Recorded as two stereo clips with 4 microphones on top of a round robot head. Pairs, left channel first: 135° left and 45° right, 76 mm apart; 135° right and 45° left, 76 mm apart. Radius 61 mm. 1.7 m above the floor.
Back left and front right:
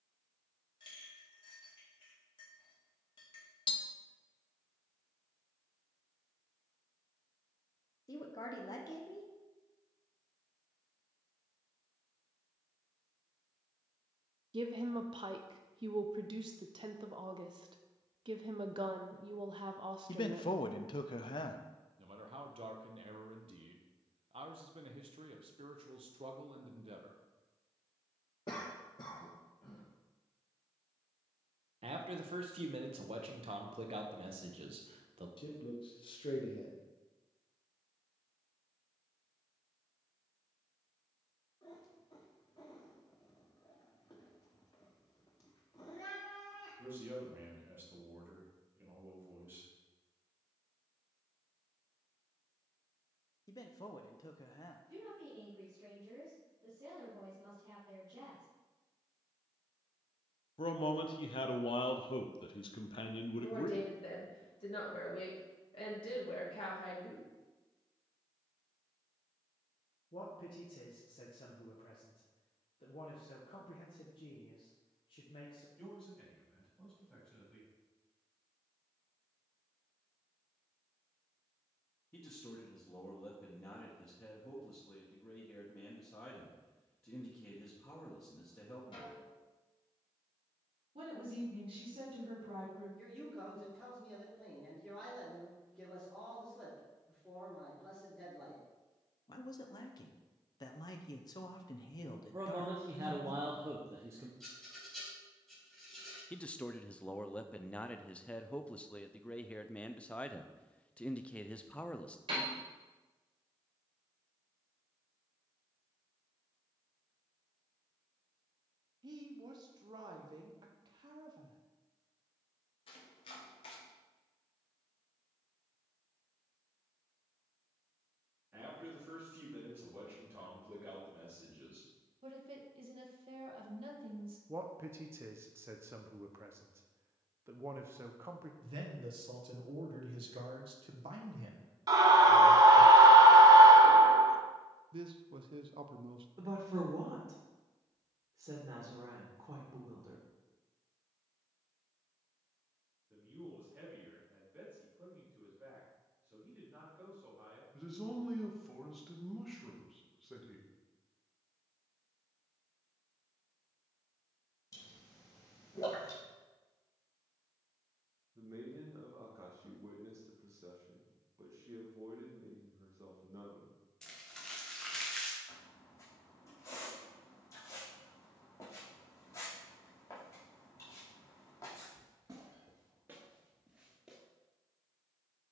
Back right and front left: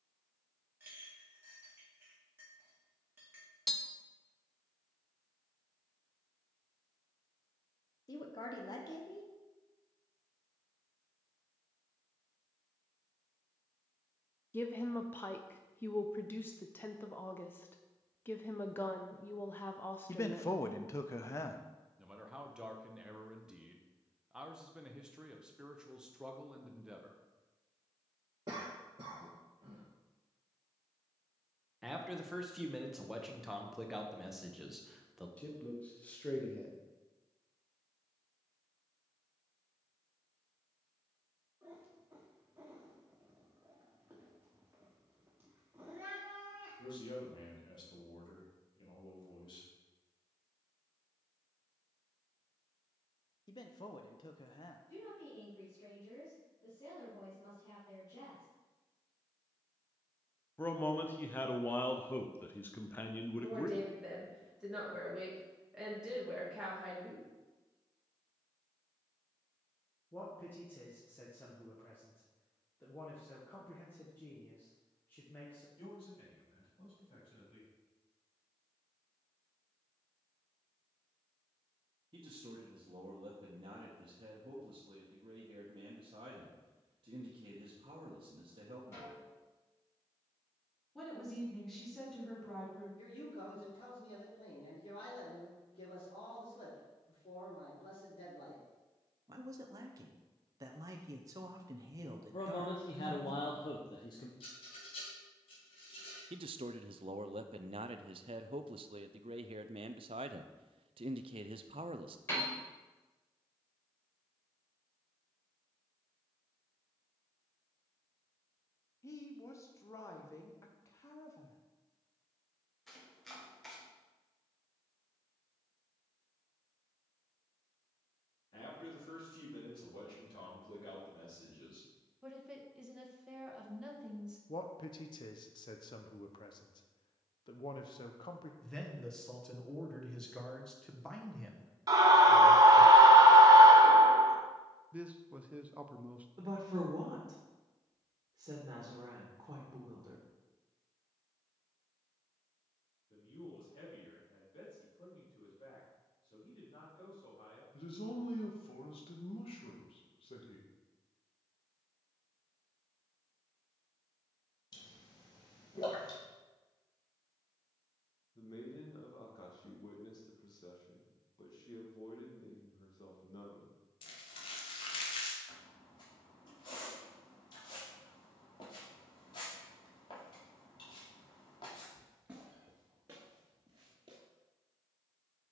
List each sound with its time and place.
0.8 s a clink: 110° left, 2.5 m
3.7 s tapping: 135° left, 0.7 m
8.1 s a woman speaking: straight behind, 1.3 m
14.5 s a woman speaking: 75° right, 0.6 m
20.1 s a man speaking: 165° left, 0.6 m
22.0 s a man speaking: 35° right, 0.9 m
28.5 s a cough: 95° left, 1.6 m
31.8 s a man speaking: 40° right, 1.0 m
35.4 s a man speaking: 150° left, 1.3 m
41.6 s a cat meowing: 105° left, 1.4 m
46.8 s a man speaking: 110° right, 2.5 m
53.5 s a man speaking: 175° right, 0.8 m
54.9 s a woman speaking: 90° right, 3 m
60.6 s a man speaking: 155° left, 0.8 m
63.4 s a woman speaking: 125° left, 2.0 m
70.1 s a man speaking: 155° left, 1.4 m
75.8 s a man speaking: 140° right, 4.5 m
82.1 s a man speaking: 80° left, 1.5 m
88.9 s a snare drum: 165° left, 3.5 m
91.0 s a woman speaking: 50° right, 3.5 m
93.0 s a man speaking: 140° right, 4 m
99.3 s a man speaking: 95° left, 0.9 m
102.3 s a man speaking: 100° right, 0.9 m
104.4 s a rattle: 140° right, 4 m
106.3 s a man speaking: 60° left, 0.5 m
112.3 s a piano: 75° right, 4 m
119.0 s a woman speaking: 80° right, 1.1 m
122.9 s chopping: 135° left, 1.6 m
128.5 s a man speaking: 110° right, 4.5 m
132.2 s a woman speaking: 35° right, 1.4 m
134.5 s a man speaking: 105° right, 0.8 m
138.6 s a man speaking: 55° right, 1.6 m
141.9 s a scream: straight ahead, 1.4 m
144.9 s a man speaking: 30° right, 0.7 m
146.4 s a woman speaking: 5° right, 1.6 m
153.1 s a man speaking: 115° right, 4 m
157.7 s a man speaking: 135° right, 1.7 m
164.7 s a pop: 175° right, 2.5 m
168.3 s a man speaking: 100° right, 1.8 m
174.0 s crumpling: 145° right, 1.6 m
175.5 s a squeak: 170° right, 2.5 m
181.9 s footsteps: 30° right, 1.9 m; by 184.2 s 40° left, 1.9 m